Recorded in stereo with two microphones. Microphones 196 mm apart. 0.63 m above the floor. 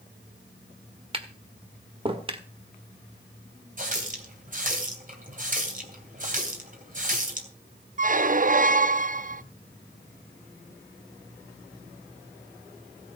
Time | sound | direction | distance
1.1 | tapping | 25° right (ahead or behind) | 1.5 m
3.8 | a running tap | 45° right (ahead or behind) | 3 m
8.0 | a squeak | 45° right (ahead or behind) | 0.5 m